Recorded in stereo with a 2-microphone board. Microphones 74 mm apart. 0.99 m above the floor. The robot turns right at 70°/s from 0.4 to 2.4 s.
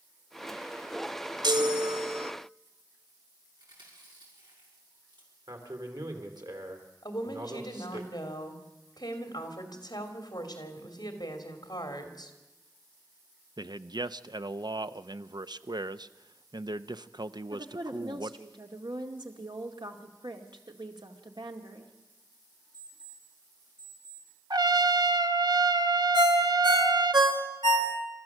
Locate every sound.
1.4 s a chime: 110° right, 1.9 m; by 2.3 s 45° right, 1.9 m
3.6 s chewing: 80° right, 7.5 m
5.5 s a man speaking: 65° right (ahead or behind), 3.5 m
7.0 s a woman speaking: 60° left (ahead or behind), 3 m
13.6 s a man speaking: 70° right (ahead or behind), 0.7 m
17.5 s a woman speaking: 80° right, 2 m
22.7 s an alarm clock: 80° right, 6 m
24.5 s a trumpet: 65° right (ahead or behind), 1.0 m
26.1 s a ringtone: 75° right (ahead or behind), 2.5 m